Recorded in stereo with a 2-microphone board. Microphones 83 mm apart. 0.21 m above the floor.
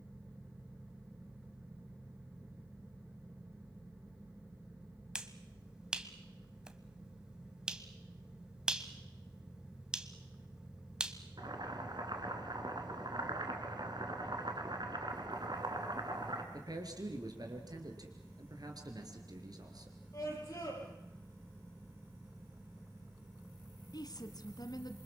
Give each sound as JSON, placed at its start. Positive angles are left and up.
{"t": 5.2, "sound": "a finger snap", "side_deg": -10, "distance_m": 1.3}
{"t": 11.4, "sound": "boiling", "side_deg": -60, "distance_m": 3.0}
{"t": 16.5, "sound": "a man speaking", "side_deg": -55, "distance_m": 4.0}
{"t": 20.1, "sound": "a scream", "side_deg": 40, "distance_m": 9.0}
{"t": 23.9, "sound": "a woman speaking", "side_deg": 55, "distance_m": 1.6}